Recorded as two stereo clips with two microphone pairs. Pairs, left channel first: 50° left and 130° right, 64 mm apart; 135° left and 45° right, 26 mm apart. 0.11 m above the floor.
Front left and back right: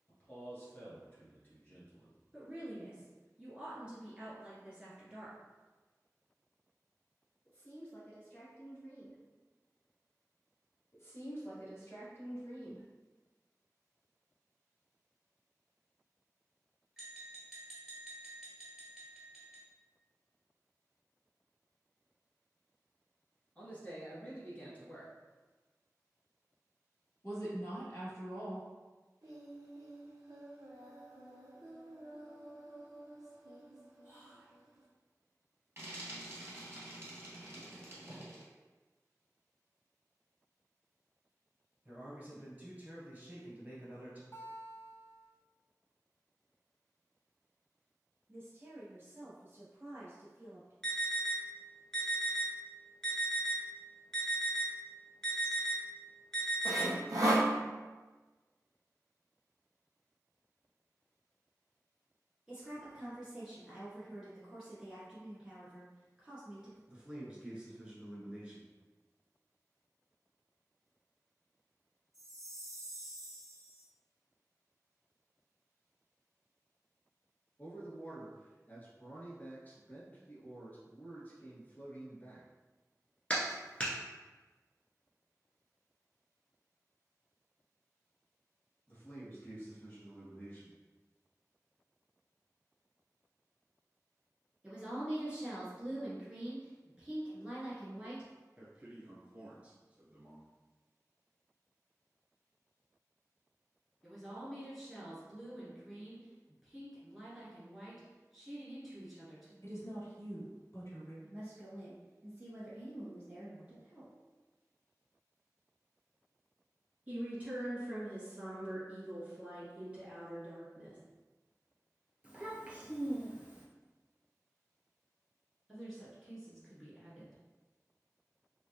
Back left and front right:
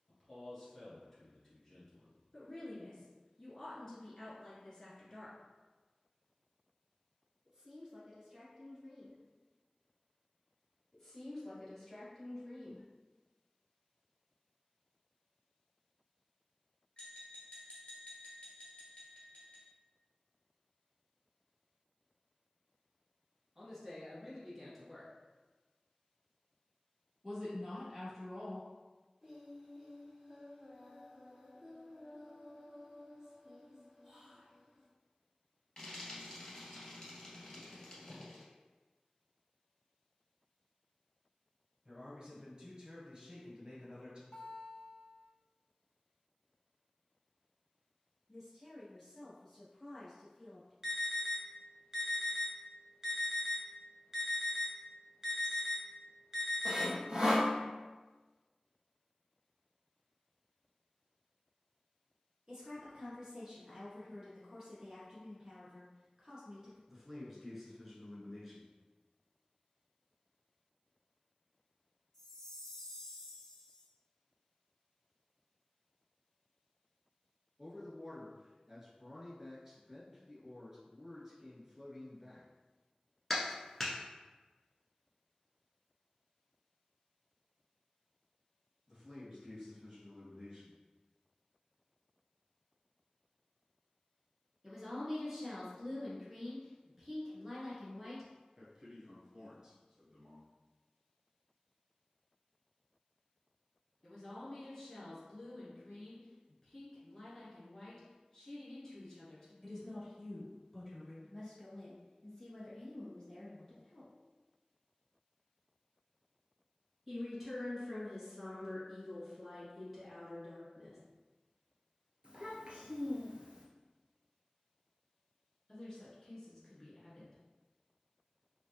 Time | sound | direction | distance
0.1 | a man speaking | 75° left | 2.0 m
2.3 | a woman speaking | straight behind | 1.6 m
7.5 | a woman speaking | straight ahead | 1.3 m
10.9 | a woman speaking | 65° left | 1.9 m
17.0 | tapping | 150° left | 1.6 m
23.6 | a man speaking | 35° left | 1.4 m
27.2 | a woman speaking | 35° left | 1.9 m
29.2 | singing | 110° right | 1.3 m
34.0 | whispering | 105° right | 2.0 m
35.8 | frying | 165° right | 1.8 m
41.9 | a man speaking | 80° right | 1.5 m
44.3 | a guitar | 100° left | 0.8 m
48.3 | a woman speaking | 150° right | 1.9 m
50.8 | an alarm | 15° right | 1.1 m
56.6 | sawing | 110° right | 0.8 m
62.5 | a woman speaking | 60° right | 1.4 m
66.9 | a man speaking | 100° right | 1.2 m
72.1 | a chime | 60° left | 1.2 m
77.6 | a man speaking | 15° left | 1.3 m
83.3 | a clap | 70° left | 0.9 m
88.9 | a man speaking | straight ahead | 1.4 m
94.6 | a woman speaking | 85° right | 1.3 m
98.6 | a man speaking | 80° right | 1.2 m
104.0 | a woman speaking | 140° left | 1.5 m
109.6 | a woman speaking | 35° left | 1.8 m
111.2 | a woman speaking | 175° right | 1.3 m
117.1 | a woman speaking | 125° right | 1.7 m
122.2 | a child speaking | 65° right | 1.2 m
125.7 | a woman speaking | 150° left | 1.1 m